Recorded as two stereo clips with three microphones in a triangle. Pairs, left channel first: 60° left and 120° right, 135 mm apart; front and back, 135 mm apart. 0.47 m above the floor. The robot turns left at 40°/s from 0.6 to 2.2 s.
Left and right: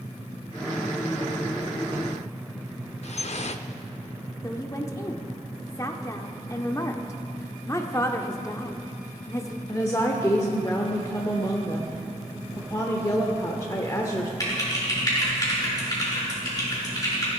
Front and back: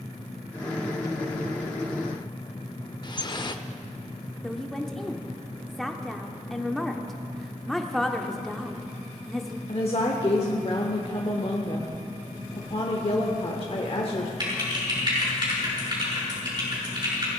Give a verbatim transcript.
So he went in, sat down, and remarked, "My father has died." As he... And as I gazed around and come among them, upon a yellow couch I answered,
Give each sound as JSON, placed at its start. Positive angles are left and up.
{"t": 3.0, "sound": "dripping", "azimuth_deg": 50, "distance_m": 0.6}
{"t": 4.4, "sound": "a woman speaking", "azimuth_deg": 85, "distance_m": 0.8}
{"t": 9.7, "sound": "a woman speaking", "azimuth_deg": 0, "distance_m": 1.0}
{"t": 14.4, "sound": "typing on a keyboard", "azimuth_deg": 125, "distance_m": 5.0}